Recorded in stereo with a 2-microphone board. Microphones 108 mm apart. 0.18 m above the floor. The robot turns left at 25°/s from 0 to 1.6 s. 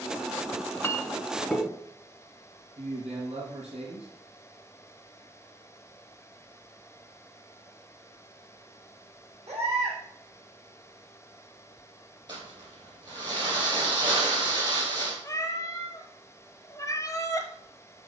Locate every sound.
0.5 s a clink: 25° left (ahead or behind), 0.9 m; by 1.8 s 10° left (ahead or behind), 0.9 m
2.8 s a man speaking: 70° right (ahead or behind), 5.5 m
9.5 s a baby crying: 70° right (ahead or behind), 5 m
12.3 s crumpling: 40° right (ahead or behind), 4 m
15.2 s a cat meowing: 30° left (ahead or behind), 1.1 m